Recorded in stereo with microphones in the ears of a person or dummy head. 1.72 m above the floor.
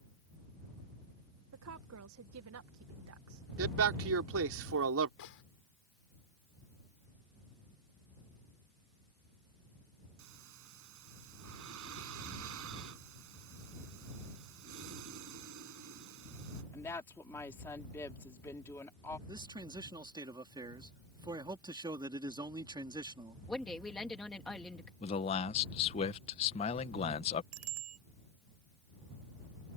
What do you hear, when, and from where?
1.5 s a woman speaking: 75° right (ahead or behind)
3.6 s a man speaking: 75° right (ahead or behind)
5.2 s a gunshot: 65° left (ahead or behind)
10.2 s breathing: 70° right (ahead or behind)
16.7 s a woman speaking: 15° left (ahead or behind)
19.3 s a man speaking: 20° right (ahead or behind)
23.5 s a woman speaking: 5° left (ahead or behind)
25.0 s a man speaking: 35° left (ahead or behind)
27.5 s a bicycle bell: 80° right